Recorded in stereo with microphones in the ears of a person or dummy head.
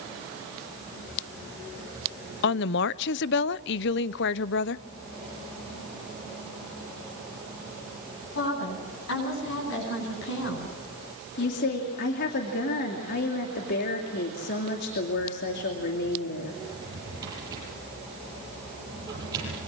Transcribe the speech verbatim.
On the march, Isabella? Eagerly inquired her brother. Father, I must have that hundred pounds. You say, I have a gun. I am at the barricade. So much the worse I shall remain there.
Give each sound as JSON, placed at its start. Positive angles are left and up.
{"t": 2.4, "sound": "a woman speaking", "side_deg": 65, "distance_m": 0.6}
{"t": 8.3, "sound": "a woman speaking", "side_deg": 75, "distance_m": 10.0}
{"t": 11.4, "sound": "a woman speaking", "side_deg": 60, "distance_m": 2.5}
{"t": 16.7, "sound": "a drawer", "side_deg": -20, "distance_m": 9.0}